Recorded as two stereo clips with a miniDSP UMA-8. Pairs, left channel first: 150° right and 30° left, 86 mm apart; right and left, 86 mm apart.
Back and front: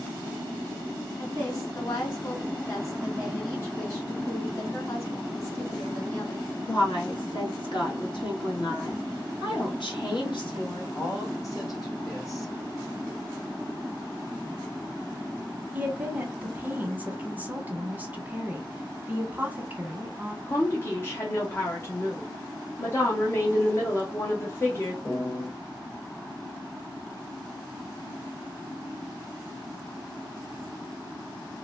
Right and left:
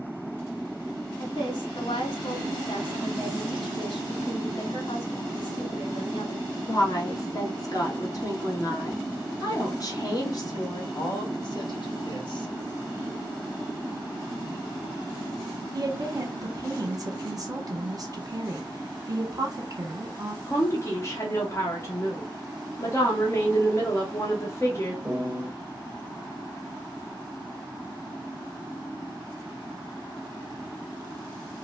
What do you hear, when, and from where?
1.2 s a woman speaking: 95° right, 1.7 m
6.7 s a woman speaking: 135° right, 1.4 m
10.9 s a woman speaking: 110° right, 1.7 m
15.7 s a woman speaking: 90° left, 0.7 m
20.5 s a woman speaking: 115° right, 0.7 m
25.1 s a piano: 160° left, 1.2 m